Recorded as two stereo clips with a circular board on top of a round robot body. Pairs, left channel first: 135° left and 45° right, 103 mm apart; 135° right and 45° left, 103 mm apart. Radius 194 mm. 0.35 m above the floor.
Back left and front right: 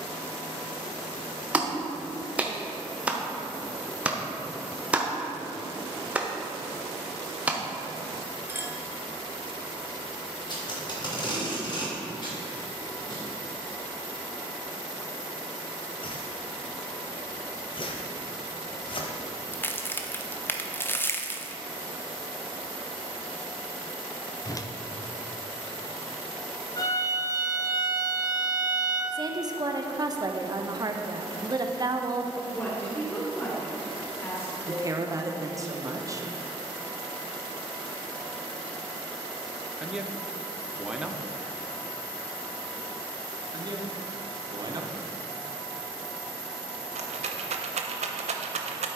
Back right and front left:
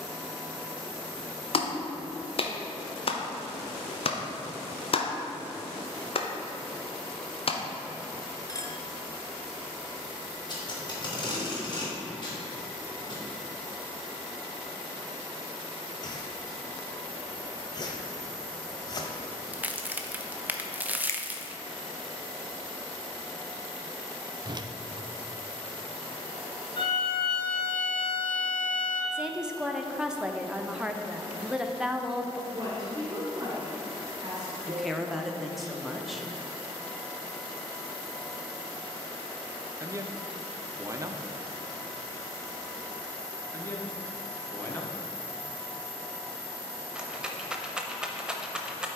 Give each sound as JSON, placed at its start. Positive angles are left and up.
{"t": 1.5, "sound": "a clap", "azimuth_deg": -120, "distance_m": 1.1}
{"t": 8.5, "sound": "a clink", "azimuth_deg": -100, "distance_m": 1.0}
{"t": 10.5, "sound": "tape being pulled", "azimuth_deg": 180, "distance_m": 3.0}
{"t": 16.0, "sound": "a whoosh", "azimuth_deg": 175, "distance_m": 0.7}
{"t": 19.5, "sound": "a crack", "azimuth_deg": 95, "distance_m": 1.1}
{"t": 21.1, "sound": "a finger snap", "azimuth_deg": 180, "distance_m": 0.7}
{"t": 24.4, "sound": "a whoosh", "azimuth_deg": 85, "distance_m": 0.7}
{"t": 26.8, "sound": "a violin", "azimuth_deg": -170, "distance_m": 1.4}
{"t": 29.1, "sound": "a woman speaking", "azimuth_deg": -35, "distance_m": 0.9}
{"t": 32.5, "sound": "a woman speaking", "azimuth_deg": 75, "distance_m": 1.8}
{"t": 34.7, "sound": "a woman speaking", "azimuth_deg": -45, "distance_m": 0.9}
{"t": 39.8, "sound": "a man speaking", "azimuth_deg": 30, "distance_m": 0.9}
{"t": 43.5, "sound": "a man speaking", "azimuth_deg": -70, "distance_m": 1.1}
{"t": 47.0, "sound": "a rattle", "azimuth_deg": -35, "distance_m": 0.6}